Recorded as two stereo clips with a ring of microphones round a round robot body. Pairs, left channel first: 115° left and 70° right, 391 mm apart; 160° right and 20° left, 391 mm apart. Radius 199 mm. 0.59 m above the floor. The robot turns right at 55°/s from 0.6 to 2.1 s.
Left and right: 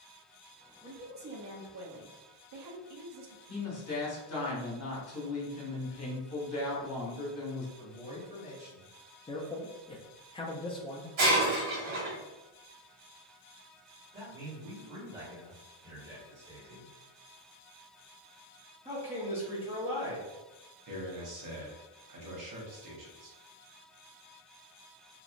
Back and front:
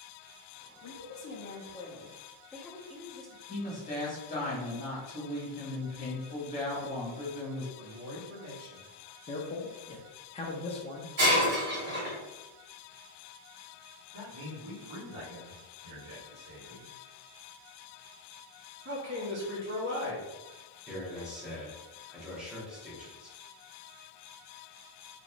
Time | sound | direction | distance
0.8 | a woman speaking | 140° right | 0.7 m
3.5 | a woman speaking | 140° left | 1.4 m
7.8 | a man speaking | 55° left | 1.9 m
9.3 | a man speaking | 165° left | 0.6 m
11.2 | breaking glass | 30° right | 1.9 m
14.1 | a man speaking | 20° right | 1.7 m
18.9 | a man speaking | 5° right | 1.4 m
20.9 | a man speaking | 65° right | 1.2 m